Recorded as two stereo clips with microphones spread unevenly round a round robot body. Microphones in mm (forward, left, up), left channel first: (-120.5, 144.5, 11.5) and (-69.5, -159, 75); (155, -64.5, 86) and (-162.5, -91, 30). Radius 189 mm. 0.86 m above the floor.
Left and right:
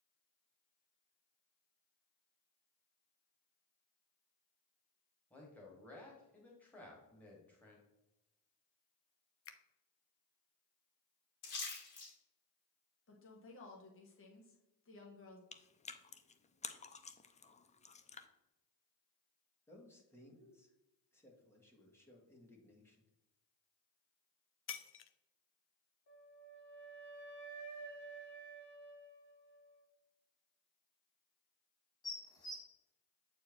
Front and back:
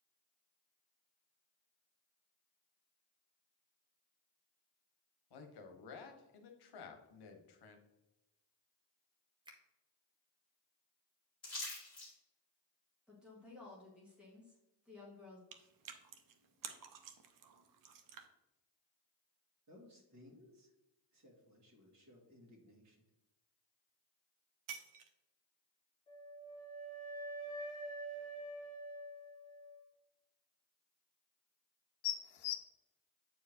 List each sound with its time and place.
5.3 s a man speaking: 20° left, 1.2 m
9.4 s a finger snap: 120° left, 0.7 m
11.4 s a splash: 95° left, 3 m
13.1 s a woman speaking: 105° left, 1.3 m
15.5 s chewing: 165° left, 0.7 m
19.7 s a man speaking: 175° left, 1.9 m
24.7 s breaking glass: 150° left, 0.7 m
26.1 s a flute: 85° left, 2.5 m
32.0 s dishes clattering: 20° left, 0.7 m